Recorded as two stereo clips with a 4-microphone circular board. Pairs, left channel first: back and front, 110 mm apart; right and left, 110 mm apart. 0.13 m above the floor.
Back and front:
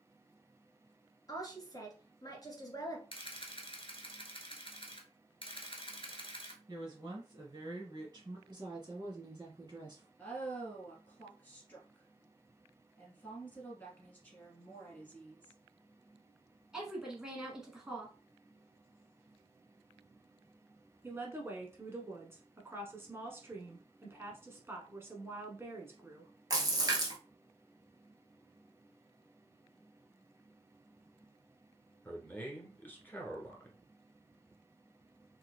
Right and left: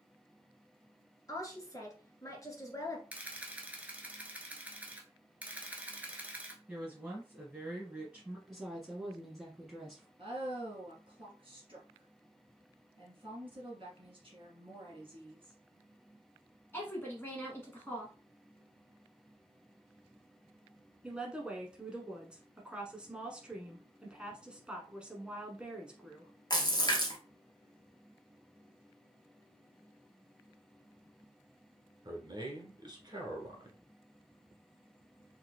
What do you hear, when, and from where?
1.3 s a woman speaking: 140° right, 1.5 m
3.1 s a camera shutter: 160° left, 0.9 m
6.7 s a woman speaking: 5° left, 1.8 m
8.5 s a woman speaking: 5° right, 1.9 m
10.2 s a woman speaking: 110° left, 2 m
16.7 s a woman speaking: 75° right, 1.1 m
21.0 s a woman speaking: 25° left, 1.1 m
26.5 s a splash: 50° right, 1.1 m
32.0 s a man speaking: 115° left, 1.5 m